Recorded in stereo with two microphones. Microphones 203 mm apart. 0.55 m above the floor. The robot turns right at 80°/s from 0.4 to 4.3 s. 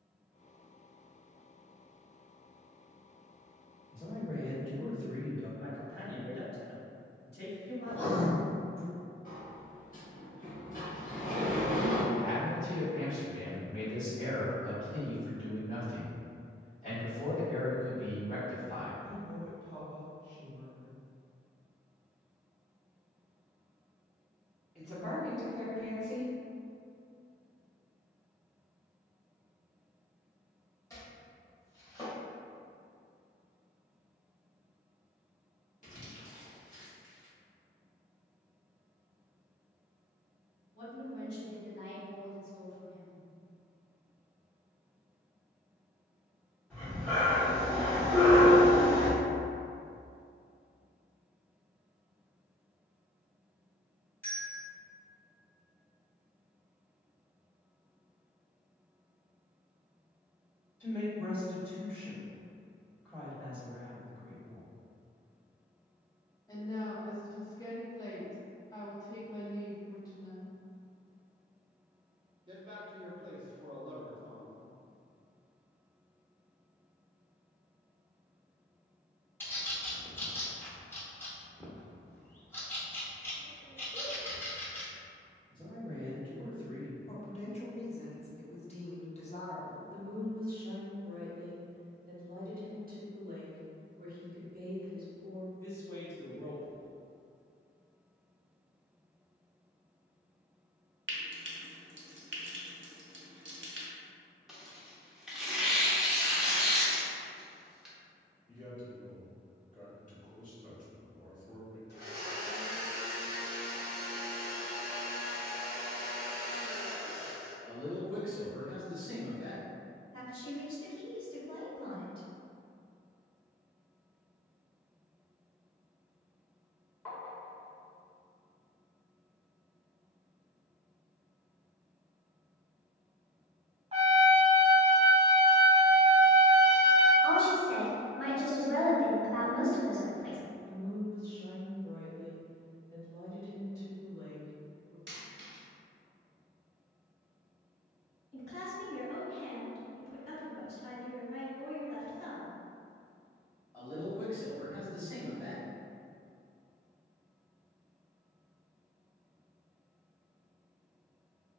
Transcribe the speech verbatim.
Something where you hit two or three and go back up. Patty, right up time. Take your time. The Admiralty of Amsterdam made this error a plea for doing nothing. And before the error could be rectified... You know it, Papa, she murmured. It's a bargain, declared Pansy. What knew when she hit the life bore in store for him? To make restitution, cried Mazarin with great warmth. And now, as it is getting late, I will take my leave, Brittany. Get back to your place for a lover, Tom. Something where you hit two or three. For prudential reasons, it was deemed desirable. The moon was shining brightly and lighted him to the lake, where he could bathe his poor... This way to the whirlpool. He had to go. Got into close touch with Barthorpe McGill. A little quicksilver has the same effect. Have she reached the keys to play upon it? All she said might just as well have been about most of those other places. The moon was shining brightly and lighted him to the lake. In clasping your own hand, you put uppermost either your right or your left thumb. A little quicksilver has the same effect.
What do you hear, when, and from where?
3.9 s a man speaking: 120° left, 1.9 m; by 5.5 s 150° left, 1.9 m
5.6 s a man speaking: 55° left (ahead or behind), 1.4 m
7.9 s writing: 10° left (ahead or behind), 0.8 m
9.2 s a sliding door: 40° left (ahead or behind), 0.6 m
12.1 s a man speaking: 35° left (ahead or behind), 1.9 m
19.0 s a woman speaking: 25° right (ahead or behind), 1.4 m
24.8 s a woman speaking: centre (ahead or behind), 1.4 m
30.9 s chopping: 15° left (ahead or behind), 1.1 m
35.8 s crumpling: 40° left (ahead or behind), 1.1 m
40.7 s a woman speaking: 45° left (ahead or behind), 1.6 m
46.7 s breathing: 5° left (ahead or behind), 1.3 m
48.1 s dishes clattering: 45° left (ahead or behind), 1.8 m
54.2 s a bell: 10° left (ahead or behind), 2.0 m
60.8 s a woman speaking: 10° left (ahead or behind), 1.5 m
66.5 s a woman speaking: 20° left (ahead or behind), 0.6 m
72.5 s a man speaking: 20° right (ahead or behind), 0.8 m
79.4 s a bird: 10° left (ahead or behind), 0.6 m
85.5 s a man speaking: 25° left (ahead or behind), 1.1 m
87.1 s a woman speaking: 30° left (ahead or behind), 0.7 m
89.9 s a woman speaking: 45° right (ahead or behind), 0.8 m
95.6 s a man speaking: 15° left (ahead or behind), 0.7 m
101.1 s frying: 70° right (ahead or behind), 0.6 m
104.5 s tearing paper: centre (ahead or behind), 0.6 m
108.5 s a man speaking: 40° left (ahead or behind), 1.5 m
111.9 s a blender: 55° left (ahead or behind), 1.7 m
117.7 s a man speaking: 5° right (ahead or behind), 1.7 m
120.1 s a woman speaking: 25° left (ahead or behind), 1.6 m
127.0 s tapping: 5° left (ahead or behind), 0.7 m
133.9 s a trumpet: 30° right (ahead or behind), 0.6 m
137.2 s a woman speaking: 5° left (ahead or behind), 1.1 m
140.6 s a woman speaking: 15° left (ahead or behind), 1.6 m
145.1 s a dropped coin: 60° right (ahead or behind), 0.8 m
148.3 s a woman speaking: 35° left (ahead or behind), 1.2 m
153.7 s a man speaking: 5° left (ahead or behind), 1.9 m